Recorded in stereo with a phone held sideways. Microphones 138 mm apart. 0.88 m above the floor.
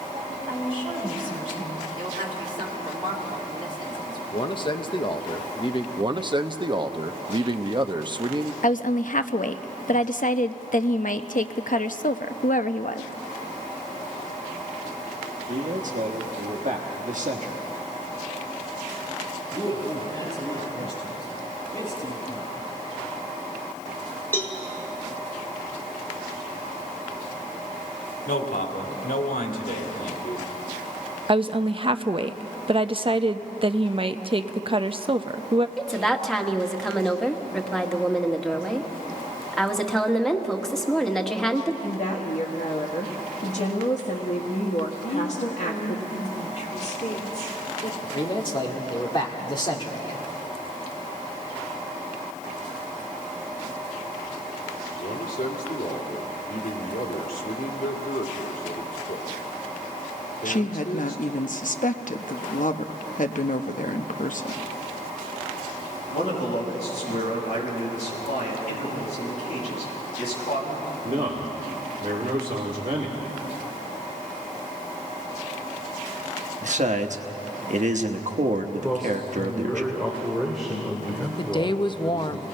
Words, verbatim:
I'm sure there's something. There will have to be something remarkable in this instance. One ascends the altar, leaving one ascends the altar, leaving the other swinging. I was only half awake, but I decided that he might take the cutter's silver, whoever he was. Three minutes later, we were back at the center. No, Papa. No wine today, thank you. I was only half awake, but I decided that he might take the cutter's silver. Whoever. It's about time you was a-comin' over, replied the woman in the doorway. I was a-telling the men folks this morning that you hadn't... In that year, however, the General Assembly of New York passed an act for the Confederate States. Three minutes later, they were back at the center again. One ascends the altar, leaving the other swinging their parachutes at its foot. She had not even suspected that the lover had been over there in person. One of the locusts whereof I renewed the supply of implements in the cages is caught. No, there were no signs of anything. Besides, it is in accord with the character of the operation of the The day was warm.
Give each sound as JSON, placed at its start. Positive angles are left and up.
{"t": 0.1, "sound": "a woman speaking", "side_deg": -40, "distance_m": 4.5}
{"t": 2.0, "sound": "a woman speaking", "side_deg": -35, "distance_m": 4.0}
{"t": 4.3, "sound": "a man speaking", "side_deg": 35, "distance_m": 0.9}
{"t": 6.0, "sound": "a man speaking", "side_deg": -30, "distance_m": 0.8}
{"t": 8.6, "sound": "a woman speaking", "side_deg": 65, "distance_m": 0.7}
{"t": 15.5, "sound": "a man speaking", "side_deg": -60, "distance_m": 1.6}
{"t": 19.5, "sound": "a man speaking", "side_deg": -40, "distance_m": 9.5}
{"t": 24.3, "sound": "a cowbell", "side_deg": 15, "distance_m": 2.0}
{"t": 28.3, "sound": "a man speaking", "side_deg": 75, "distance_m": 2.5}
{"t": 31.3, "sound": "a woman speaking", "side_deg": -40, "distance_m": 0.6}
{"t": 35.8, "sound": "a woman speaking", "side_deg": 5, "distance_m": 1.5}
{"t": 41.8, "sound": "a woman speaking", "side_deg": 60, "distance_m": 1.7}
{"t": 45.0, "sound": "a woman speaking", "side_deg": 50, "distance_m": 1.8}
{"t": 48.0, "sound": "a man speaking", "side_deg": 30, "distance_m": 2.5}
{"t": 55.0, "sound": "a man speaking", "side_deg": 70, "distance_m": 2.5}
{"t": 60.5, "sound": "a woman speaking", "side_deg": 65, "distance_m": 0.8}
{"t": 66.1, "sound": "a man speaking", "side_deg": 50, "distance_m": 6.0}
{"t": 71.0, "sound": "a man speaking", "side_deg": -35, "distance_m": 2.0}
{"t": 76.6, "sound": "a man speaking", "side_deg": -55, "distance_m": 1.2}
{"t": 78.8, "sound": "a man speaking", "side_deg": 0, "distance_m": 2.5}
{"t": 81.4, "sound": "a woman speaking", "side_deg": 35, "distance_m": 0.6}